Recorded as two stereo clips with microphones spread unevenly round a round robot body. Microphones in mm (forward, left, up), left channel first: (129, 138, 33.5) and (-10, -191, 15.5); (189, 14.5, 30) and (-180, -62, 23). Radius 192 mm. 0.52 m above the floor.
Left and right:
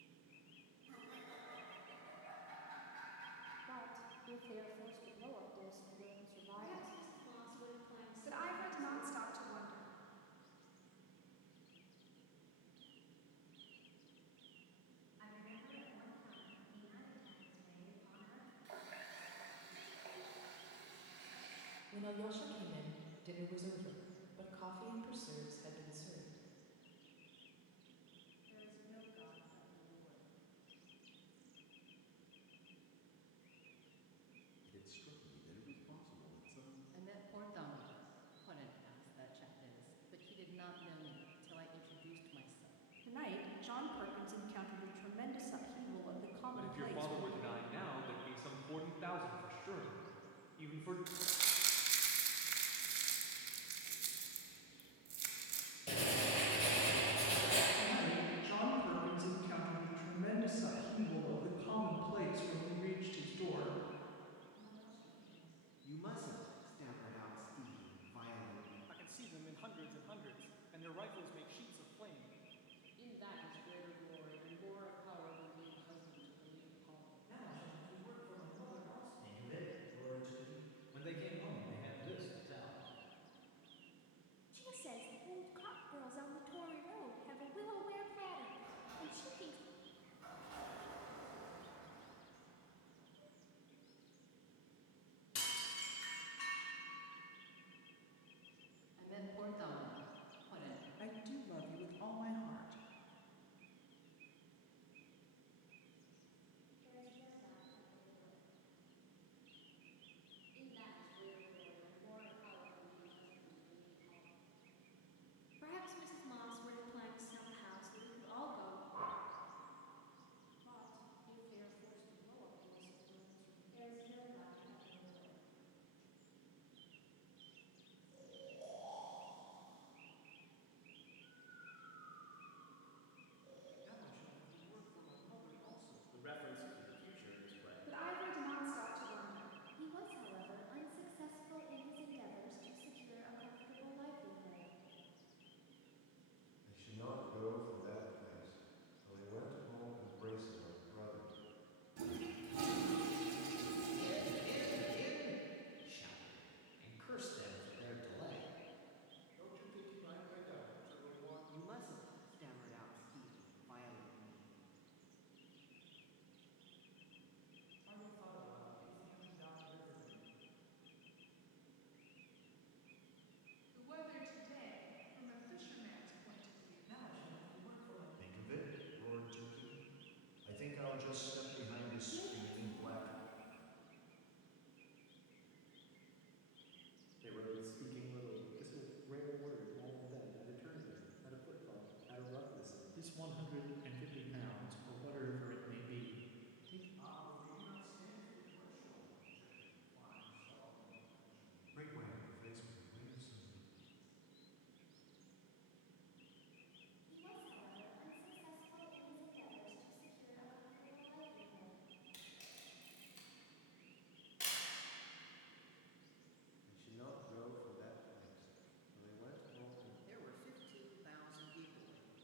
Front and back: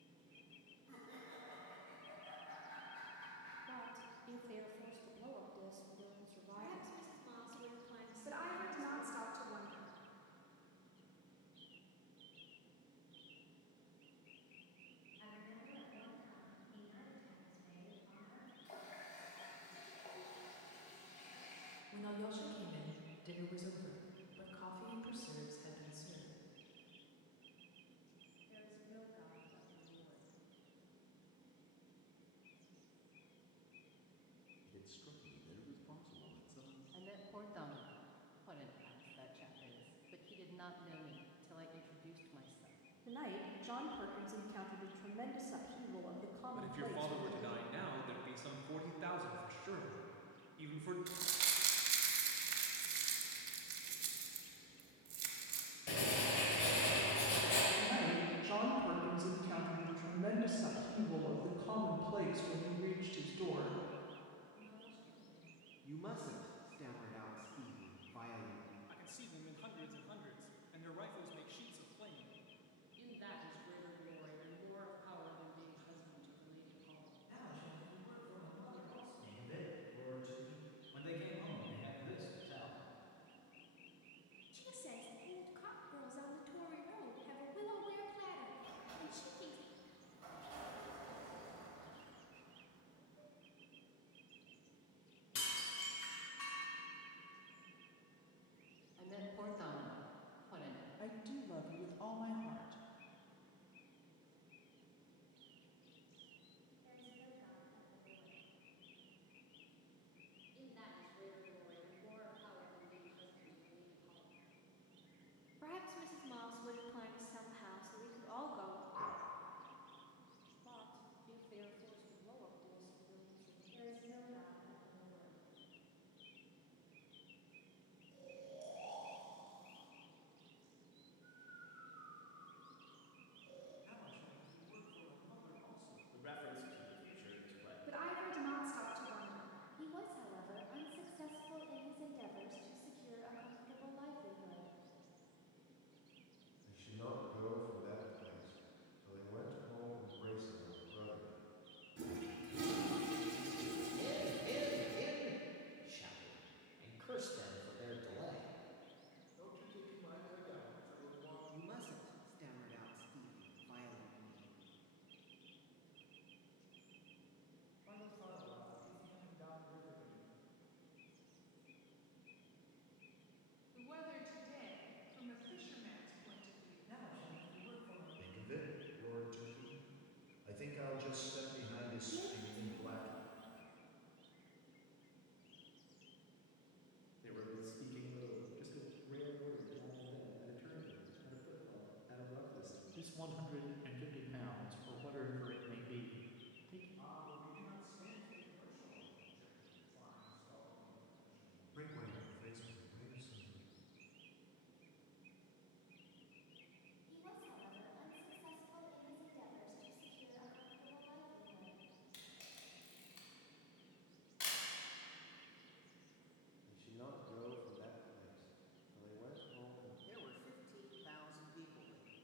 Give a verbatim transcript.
But if they are forced to blow up this and learn to survive, perhaps Missus Mars would have planned. But Ivor does not stop to wonder. When Alyosha came in, dinner was over, but coffee and preserves had been served. There is no God but the Lord. It had struck me that it was possible that some... And that poor Donald, what an ass that chap is. But he did not know me until I introduced myself. Tonight, John Perkins encountered a tremendous upheaval of the commonplace. But if your father were to die now, there'd be some forty thousand for sure. Even for... encountered a tremendous upheaval of the commonplace when he reached his door. You mustn't, stammered out Stephen violently. I can see them in hundreds and hundreds, and their rifles make sheets of flame. In that is greater glory and more of power than being husband to believe upon. Now, we work for my mother also. Think of it, roared Turkey. When they came home, they had this to tell. She says the old cop girls on the Tory Road have a willow ware pattern. And chickies. And then poor Donna. What an... I do love you with all my heart. In that is greater glory and more of power than being husband to believe upon. Perhaps Missus Moss would have planned somehow so we could all go. But if they are forced to blow up this, there is no God but the Lord. How much have you worked for my mother also? The reference to the future is right. But Ivor did not stop to wonder. He was, however, unsuccessful in his endeavors to secure a comfortable livelihood. They should not go from that place, so they went home embracing her brother. In, in, in, shouted, and cursed them for their delay. Don't you take your mind right down. You mustn't, stammered out Stephen violently. Twenty thought about coming down the river. The weather today, from a fisherman's point of view. Now, think of it, roared Turkey. I think I'll just step behind this screaming black. They were speaking little, just a rare word now and then, at a tournament, at a football, at a ruckus, just one hundred fifty pounds, or whatever it may be. Ah, but we do not stand for commercial. Fine, so. Break away from the face of the wings. He was, however, unsuccessful in his endeavors to secure a comfortable livelihood. They should not go from that place. So they went home and there were fifteen thousand people.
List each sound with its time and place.
0.9 s laughter: 70° right, 1.9 m; by 3.6 s 35° right, 3.5 m
3.7 s a woman speaking: 165° right, 0.7 m
6.6 s a woman speaking: 135° left, 1.1 m
8.2 s a woman speaking: 85° right, 1.3 m
15.2 s a woman speaking: 60° right, 3 m
18.6 s a running tap: 60° right, 0.6 m
21.9 s a woman speaking: 40° right, 1.8 m
28.5 s a woman speaking: 50° left, 1.2 m
34.7 s a man speaking: 65° left, 0.7 m
36.9 s a woman speaking: 85° right, 0.7 m
43.0 s a woman speaking: 90° right, 1.0 m
46.5 s a man speaking: 155° left, 0.8 m
51.1 s crumpling: 130° right, 0.9 m
55.9 s writing: 5° right, 2.0 m
57.7 s a woman speaking: 120° left, 1.4 m
64.5 s a woman speaking: 90° left, 2 m
65.8 s a man speaking: 100° left, 0.8 m
68.9 s a man speaking: 30° right, 0.8 m
73.0 s a woman speaking: 175° right, 1.0 m
77.3 s a man speaking: 15° right, 2.5 m
79.2 s a man speaking: 70° left, 2.5 m
80.9 s a man speaking: 10° left, 1.4 m
84.5 s a woman speaking: 15° right, 0.9 m
88.6 s a sliding door: 160° right, 1.4 m
95.3 s dishes clattering: 50° left, 1.4 m
99.0 s a woman speaking: 80° right, 1.7 m
101.0 s a woman speaking: 75° left, 0.7 m
106.8 s a woman speaking: 140° left, 1.7 m
110.5 s a woman speaking: 80° right, 2 m
115.6 s a woman speaking: 95° left, 0.8 m
118.9 s a whoosh: 40° right, 1.2 m
120.6 s a woman speaking: 100° left, 1.0 m
123.7 s a woman speaking: 25° left, 1.8 m
128.1 s snoring: 160° left, 2 m
133.8 s a man speaking: 20° left, 1.4 m
136.1 s a man speaking: 20° left, 1.6 m
137.9 s a woman speaking: straight behind, 0.8 m
139.8 s a woman speaking: 80° right, 0.9 m
146.7 s a man speaking: 55° left, 2.0 m
152.0 s a toilet flushing: 110° right, 1.1 m
154.0 s a man speaking: 115° left, 1.2 m
159.4 s a man speaking: 65° right, 2.0 m
161.5 s a man speaking: 170° left, 0.8 m
167.9 s a man speaking: 70° right, 2 m
173.7 s a woman speaking: 75° right, 1.9 m
176.9 s a man speaking: 75° right, 3 m
178.2 s a man speaking: 105° right, 1.6 m
182.1 s a child speaking: 130° left, 0.7 m
187.2 s a man speaking: 35° right, 1.5 m
192.9 s a man speaking: 85° right, 1.1 m
197.0 s a man speaking: 70° right, 2 m
201.8 s a man speaking: 50° left, 1.4 m
207.1 s a woman speaking: 35° left, 2 m
212.1 s a camera shutter: straight ahead, 1.5 m
216.7 s a man speaking: 80° left, 0.7 m
220.1 s a man speaking: 70° right, 0.9 m